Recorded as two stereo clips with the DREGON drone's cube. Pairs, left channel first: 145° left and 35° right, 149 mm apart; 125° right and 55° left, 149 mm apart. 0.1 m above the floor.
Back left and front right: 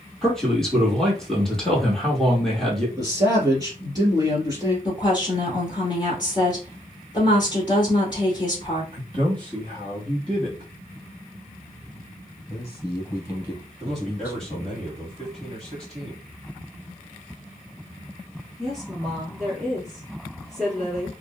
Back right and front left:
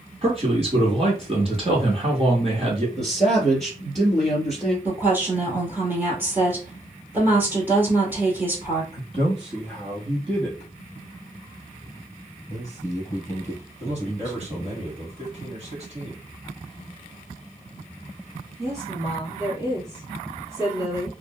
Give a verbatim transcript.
Hercules would have liked them to tell him how long they had yet. The savage dimly understand. The questioner on coming out said, "The master does not take his part." I don't see how he did it. Let's see if we can get... There must be ever so many of them, fifteen or sixteen. Yes, Mamma, there is, said Lily,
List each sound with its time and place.
0.2 s a man speaking: 60° left, 1.5 m
3.0 s a man speaking: 35° right, 1.9 m
4.8 s a woman speaking: 125° left, 1.2 m
8.9 s a man speaking: 70° left, 1.3 m
12.5 s a man speaking: 160° right, 1.3 m
13.8 s a man speaking: 60° left, 2 m
18.6 s a woman speaking: 60° left, 1.6 m